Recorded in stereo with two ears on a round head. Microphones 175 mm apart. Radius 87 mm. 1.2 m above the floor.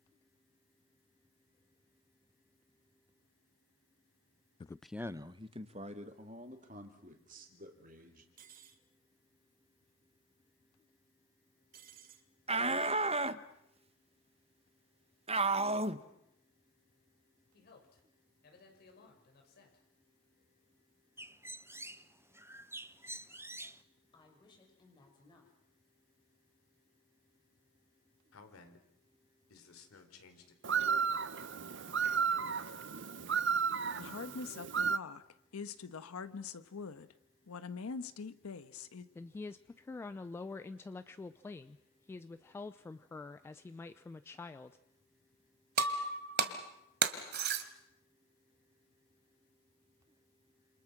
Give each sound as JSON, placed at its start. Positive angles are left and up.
{"t": 4.6, "sound": "a man speaking", "side_deg": 25, "distance_m": 0.5}
{"t": 8.4, "sound": "cutlery clinking", "side_deg": -45, "distance_m": 2.0}
{"t": 12.5, "sound": "a shout", "side_deg": -30, "distance_m": 0.9}
{"t": 17.5, "sound": "a man speaking", "side_deg": 55, "distance_m": 6.0}
{"t": 21.2, "sound": "a bird", "side_deg": -15, "distance_m": 0.6}
{"t": 24.1, "sound": "a woman speaking", "side_deg": 25, "distance_m": 5.5}
{"t": 28.3, "sound": "a man speaking", "side_deg": 80, "distance_m": 4.0}
{"t": 30.6, "sound": "a bird", "side_deg": -65, "distance_m": 0.6}
{"t": 34.0, "sound": "a woman speaking", "side_deg": 85, "distance_m": 1.5}
{"t": 39.1, "sound": "a woman speaking", "side_deg": 10, "distance_m": 0.6}
{"t": 45.8, "sound": "breaking glass", "side_deg": -55, "distance_m": 1.7}